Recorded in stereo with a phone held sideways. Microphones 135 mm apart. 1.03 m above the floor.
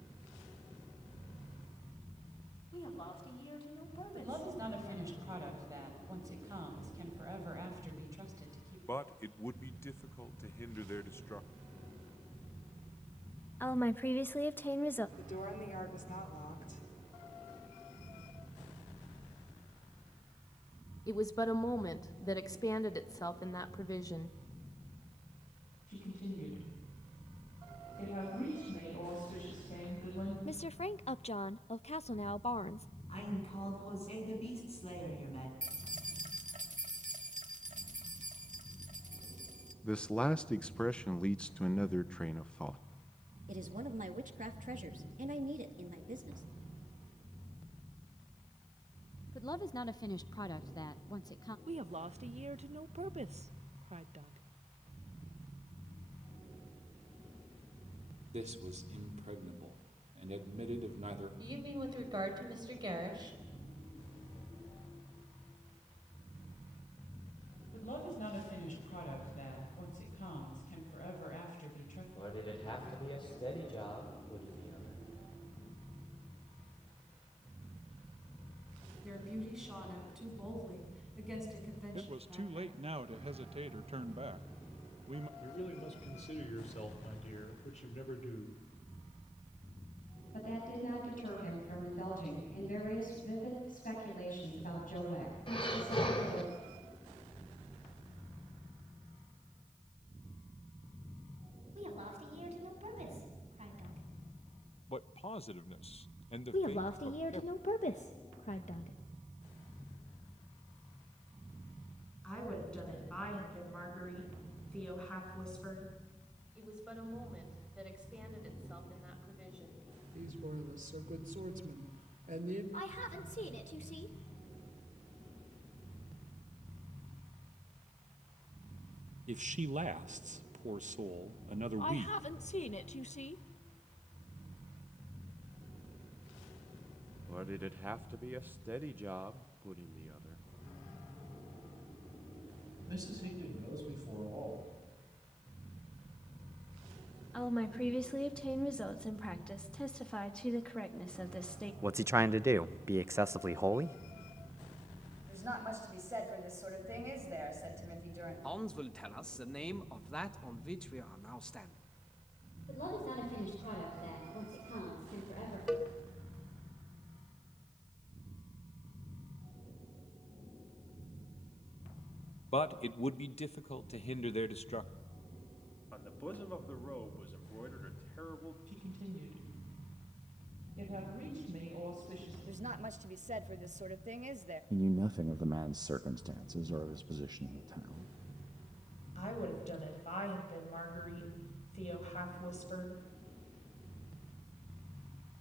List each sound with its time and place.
2.7 s a woman speaking: 40° left (ahead or behind), 7.5 m
4.1 s a woman speaking: 25° right (ahead or behind), 6.5 m
8.9 s a man speaking: 20° left (ahead or behind), 0.8 m
13.6 s a woman speaking: 15° left (ahead or behind), 0.8 m
15.2 s a woman speaking: 75° left (ahead or behind), 4 m
21.1 s a woman speaking: 25° left (ahead or behind), 1.1 m
25.9 s a woman speaking: 70° left (ahead or behind), 7.5 m
30.4 s a woman speaking: 55° left (ahead or behind), 0.6 m
33.1 s a man speaking: 50° left (ahead or behind), 9 m
35.6 s keys jangling: 65° right (ahead or behind), 1.5 m
39.8 s a man speaking: 10° left (ahead or behind), 0.6 m
43.5 s a woman speaking: 75° right (ahead or behind), 2.0 m
49.4 s a woman speaking: 30° left (ahead or behind), 0.6 m
51.7 s a woman speaking: 55° right (ahead or behind), 0.6 m
58.3 s a man speaking: 55° right (ahead or behind), 2.5 m
61.4 s a woman speaking: 35° right (ahead or behind), 5 m
67.7 s a woman speaking: 70° left (ahead or behind), 5 m
72.2 s a man speaking: 40° left (ahead or behind), 4 m
79.0 s a woman speaking: 5° right (ahead or behind), 8 m
81.9 s a man speaking: 45° right (ahead or behind), 0.9 m
85.4 s a man speaking: 60° left (ahead or behind), 4 m
90.3 s a woman speaking: 85° left, 7.5 m
95.5 s breathing: 40° left (ahead or behind), 4 m
101.8 s a woman speaking: 50° right (ahead or behind), 8 m
104.9 s a man speaking: 50° left (ahead or behind), 0.7 m
106.5 s a woman speaking: 65° left (ahead or behind), 1.1 m
112.2 s a woman speaking: 5° left (ahead or behind), 9.5 m
116.5 s a woman speaking: 5° right (ahead or behind), 6 m
120.1 s a woman speaking: 85° right, 3 m
122.7 s a woman speaking: 65° left (ahead or behind), 3 m
129.3 s a man speaking: 65° right (ahead or behind), 0.8 m
131.8 s a woman speaking: 60° left (ahead or behind), 0.7 m
137.3 s a man speaking: 15° right (ahead or behind), 0.7 m
142.9 s a man speaking: 25° right (ahead or behind), 9 m
147.3 s a woman speaking: 5° left (ahead or behind), 2.0 m
151.8 s a man speaking: 20° right (ahead or behind), 0.6 m
155.3 s a woman speaking: 20° right (ahead or behind), 6.5 m
158.4 s a man speaking: 5° left (ahead or behind), 1.2 m
162.7 s a woman speaking: 70° left (ahead or behind), 4.5 m
165.7 s a cowbell: centre (ahead or behind), 3 m
172.5 s a man speaking: 50° left (ahead or behind), 0.9 m
175.9 s a man speaking: 15° left (ahead or behind), 2.5 m
178.7 s a woman speaking: 60° right (ahead or behind), 5.5 m
182.5 s a woman speaking: 60° right (ahead or behind), 1.1 m
184.7 s a man speaking: 30° right (ahead or behind), 0.6 m
189.2 s a woman speaking: 60° left (ahead or behind), 5.5 m